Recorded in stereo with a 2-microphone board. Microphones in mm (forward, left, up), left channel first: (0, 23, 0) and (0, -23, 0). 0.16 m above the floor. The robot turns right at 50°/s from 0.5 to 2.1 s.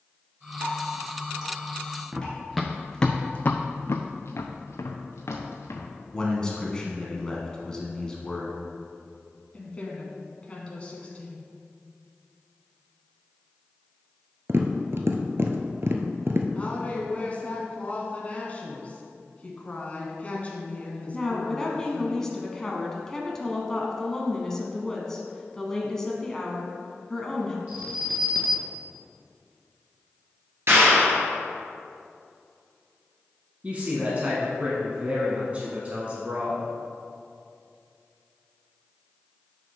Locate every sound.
0.6 s dripping: 45° right (ahead or behind), 2 m; by 3.1 s 15° left (ahead or behind), 2 m
2.1 s running footsteps: 15° right (ahead or behind), 1.0 m; by 5.9 s 75° left (ahead or behind), 1.7 m
6.1 s a man speaking: 15° left (ahead or behind), 1.2 m
9.5 s a woman speaking: 25° left (ahead or behind), 1.1 m
14.5 s tapping: 60° right (ahead or behind), 0.7 m
16.6 s a woman speaking: 30° left (ahead or behind), 1.3 m
21.1 s a woman speaking: 10° left (ahead or behind), 1.0 m
27.7 s an alarm: 35° right (ahead or behind), 1.5 m
30.7 s a clap: 60° right (ahead or behind), 1.9 m
33.6 s a man speaking: 30° right (ahead or behind), 1.1 m